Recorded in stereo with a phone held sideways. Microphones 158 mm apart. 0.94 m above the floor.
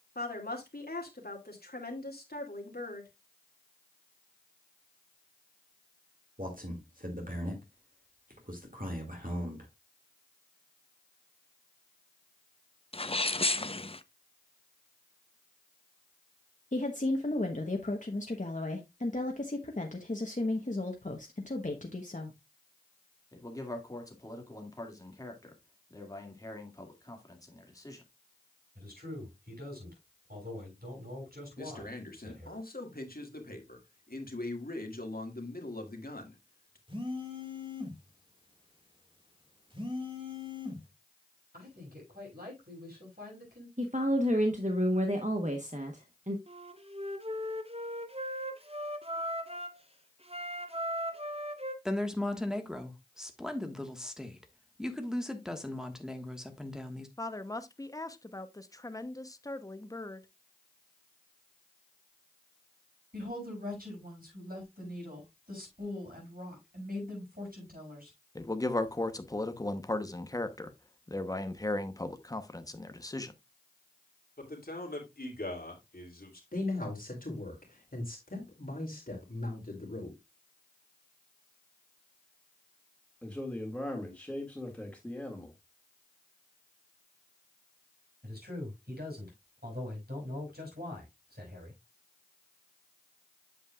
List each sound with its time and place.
0.1 s a woman speaking: 80° left, 2 m
6.4 s a man speaking: 60° right (ahead or behind), 1.9 m
12.9 s a sneeze: 35° left (ahead or behind), 0.7 m
16.7 s a woman speaking: 50° left (ahead or behind), 1.0 m
23.3 s a man speaking: 20° left (ahead or behind), 2.0 m
28.8 s a man speaking: 70° right (ahead or behind), 6.5 m
31.6 s a man speaking: 70° left (ahead or behind), 1.8 m
36.9 s a phone buzzing: 30° right (ahead or behind), 2.0 m
41.5 s a woman speaking: 75° right (ahead or behind), 6 m
43.8 s a woman speaking: 50° right (ahead or behind), 1.0 m
46.5 s a flute: 40° right (ahead or behind), 0.8 m
51.9 s a woman speaking: 5° right (ahead or behind), 1.2 m
57.2 s a woman speaking: 20° left (ahead or behind), 0.8 m
63.1 s a woman speaking: 65° right (ahead or behind), 6.5 m
68.3 s a man speaking: 25° left (ahead or behind), 0.9 m
74.4 s a man speaking: 75° left (ahead or behind), 2.5 m
76.5 s a man speaking: 65° left (ahead or behind), 2.5 m
83.2 s a man speaking: 5° left (ahead or behind), 1.6 m
88.2 s a man speaking: 80° right, 6 m